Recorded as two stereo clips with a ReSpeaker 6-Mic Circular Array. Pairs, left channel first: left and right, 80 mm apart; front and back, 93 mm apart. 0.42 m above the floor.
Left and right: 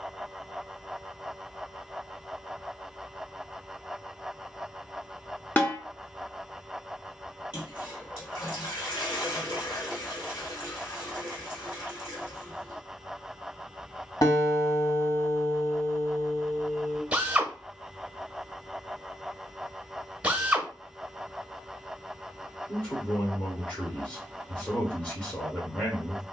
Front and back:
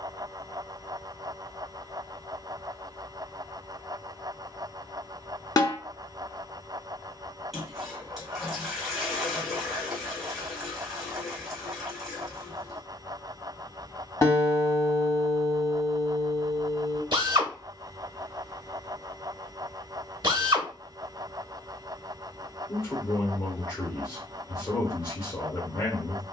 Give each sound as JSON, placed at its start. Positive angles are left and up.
{"t": 5.6, "sound": "a snare drum", "azimuth_deg": 30, "distance_m": 0.8}
{"t": 7.5, "sound": "a toilet flushing", "azimuth_deg": 95, "distance_m": 1.3}
{"t": 14.2, "sound": "a guitar", "azimuth_deg": 55, "distance_m": 1.8}
{"t": 17.1, "sound": "a drill", "azimuth_deg": -165, "distance_m": 0.7}
{"t": 22.7, "sound": "a man speaking", "azimuth_deg": 30, "distance_m": 1.2}